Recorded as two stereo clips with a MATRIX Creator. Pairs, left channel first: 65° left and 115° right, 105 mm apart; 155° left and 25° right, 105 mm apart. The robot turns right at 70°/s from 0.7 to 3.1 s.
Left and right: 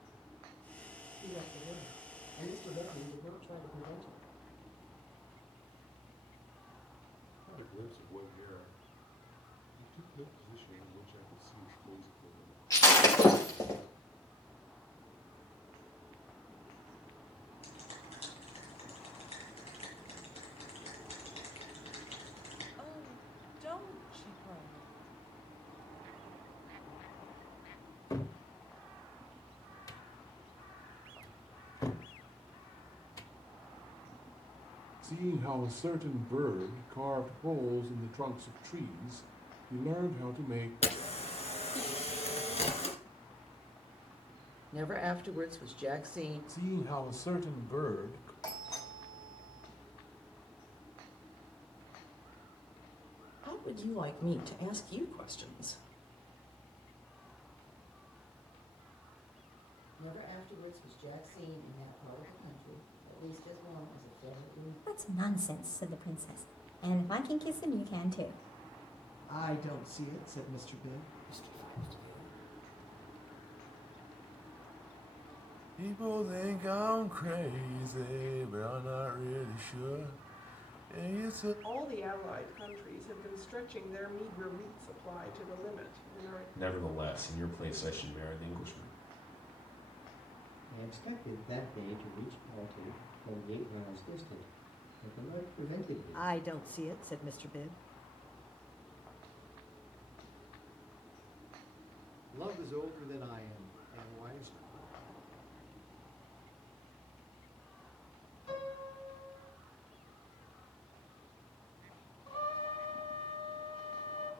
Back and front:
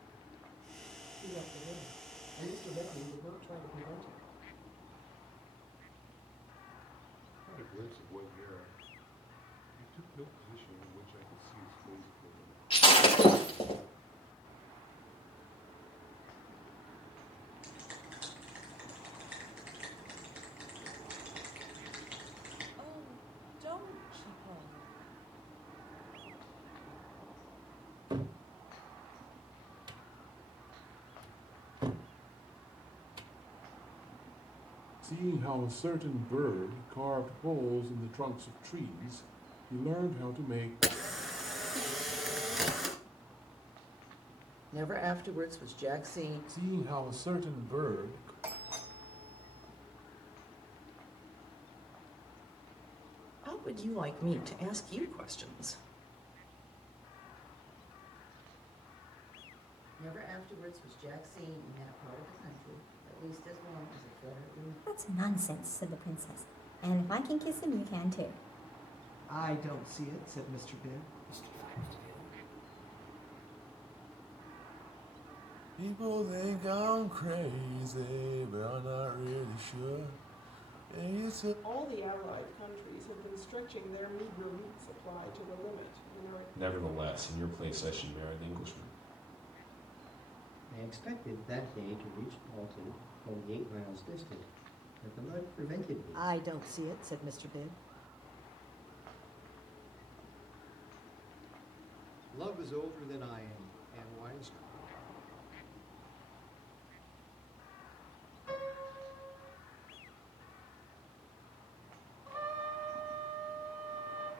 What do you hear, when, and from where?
1.2 s a woman speaking: 50° right, 7.5 m; by 4.3 s 85° left, 7.5 m
7.3 s a man speaking: 85° left, 4.5 m
12.7 s breaking glass: 125° left, 5 m
17.6 s a finger snap: 55° left, 9.5 m
22.8 s a woman speaking: 15° right, 2 m
28.1 s a cupboard door: 15° left, 0.8 m
35.0 s a man speaking: 75° right, 1.3 m
40.8 s a camera shutter: 65° left, 2 m
44.7 s a woman speaking: 45° right, 1.4 m
46.5 s a man speaking: 15° left, 1.5 m
48.4 s a doorbell: 35° left, 2 m
53.5 s a woman speaking: 70° left, 1.8 m
60.0 s a woman speaking: 60° left, 7.5 m
64.9 s a woman speaking: 105° left, 1.6 m
69.3 s a woman speaking: 80° left, 4 m
71.3 s whispering: 85° left, 7.5 m
75.8 s singing: 40° right, 0.8 m
81.6 s a woman speaking: 145° left, 3.5 m
86.5 s a man speaking: 20° left, 2 m
90.7 s a man speaking: 65° left, 7 m
96.1 s a woman speaking: straight ahead, 1.2 m
102.3 s a man speaking: 115° right, 1.4 m
108.5 s a piano: 80° left, 5.5 m
112.3 s a trumpet: 45° left, 3.5 m